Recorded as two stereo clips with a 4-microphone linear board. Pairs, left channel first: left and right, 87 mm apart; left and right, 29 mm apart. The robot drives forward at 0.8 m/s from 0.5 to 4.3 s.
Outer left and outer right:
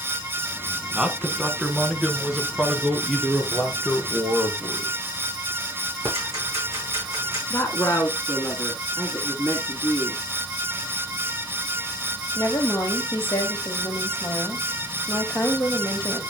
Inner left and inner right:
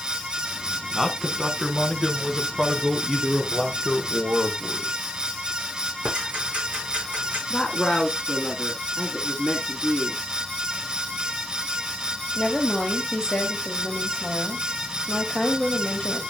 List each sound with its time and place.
0.9 s a man speaking: 10° right (ahead or behind), 1.9 m; by 4.9 s 5° right (ahead or behind), 4 m
6.0 s ticking: 40° right (ahead or behind), 7 m
7.5 s a woman speaking: 25° left (ahead or behind), 1.9 m
12.3 s a woman speaking: 30° left (ahead or behind), 4 m